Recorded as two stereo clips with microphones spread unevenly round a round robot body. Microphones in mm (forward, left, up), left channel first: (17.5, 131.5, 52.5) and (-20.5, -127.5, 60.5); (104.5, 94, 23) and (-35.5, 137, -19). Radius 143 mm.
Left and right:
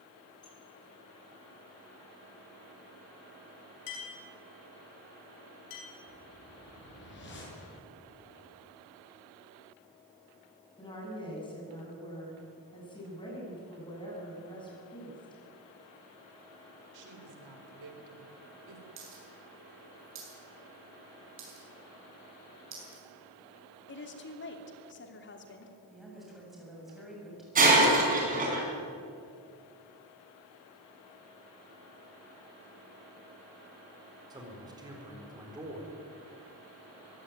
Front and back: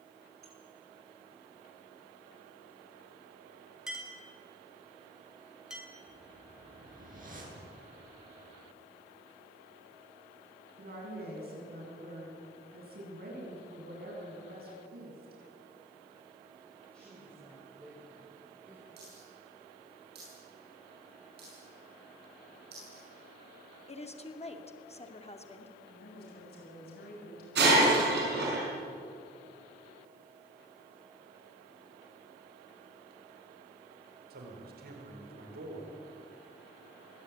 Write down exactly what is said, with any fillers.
Maria seguiu a Lord, and seemed ready to go down with the lesser priest. She is not living with us. It is too late, said her husband. My mistress was very good. Someone was tampering at my door.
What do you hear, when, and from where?
0.4 s dishes clattering: 155° left, 9.5 m
3.9 s a clink: 75° left, 5.5 m
6.0 s a whoosh: 135° left, 7 m
10.8 s a woman speaking: 155° left, 7.5 m
16.9 s a woman speaking: 105° right, 4 m
19.0 s a dropped coin: 145° right, 6.5 m
23.9 s a woman speaking: 35° left, 2.5 m
25.9 s a woman speaking: 10° right, 7.5 m
27.6 s breaking glass: 160° right, 5 m
34.3 s a man speaking: 175° right, 4.5 m